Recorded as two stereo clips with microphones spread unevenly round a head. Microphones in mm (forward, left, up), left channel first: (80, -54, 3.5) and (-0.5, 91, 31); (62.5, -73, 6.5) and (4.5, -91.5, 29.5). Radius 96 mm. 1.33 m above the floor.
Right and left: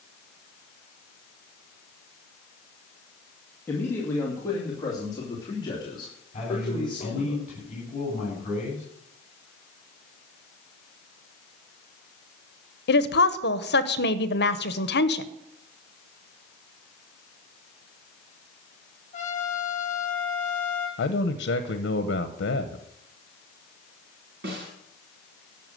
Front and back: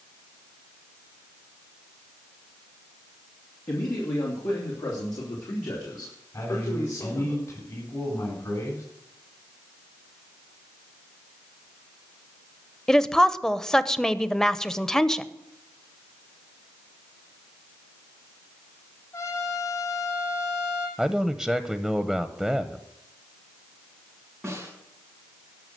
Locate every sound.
3.7 s a man speaking: 15° left, 2 m; by 7.3 s straight ahead, 4 m
6.3 s a man speaking: 10° right, 7.5 m
12.9 s a woman speaking: 60° right, 0.9 m
19.1 s a trumpet: 20° right, 7 m
21.0 s a man speaking: 75° right, 0.8 m
24.4 s a snare drum: 110° left, 5 m